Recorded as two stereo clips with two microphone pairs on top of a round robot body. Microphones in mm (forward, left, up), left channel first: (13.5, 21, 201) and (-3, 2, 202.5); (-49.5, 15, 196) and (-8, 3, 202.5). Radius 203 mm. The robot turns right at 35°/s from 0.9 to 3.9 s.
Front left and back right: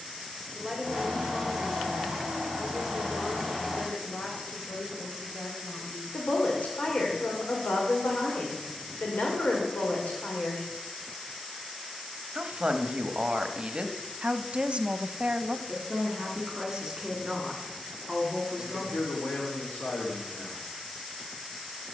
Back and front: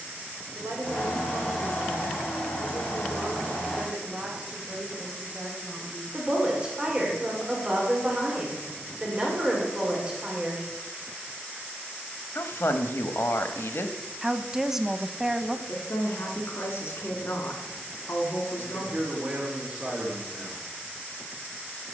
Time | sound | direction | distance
0.6 | a woman speaking | 55° right | 3.5 m
6.1 | a woman speaking | 50° left | 3.5 m
12.3 | a woman speaking | 175° left | 1.1 m
14.2 | a woman speaking | 105° right | 0.9 m
15.7 | a woman speaking | 160° left | 2.5 m
18.6 | a man speaking | 45° left | 3.5 m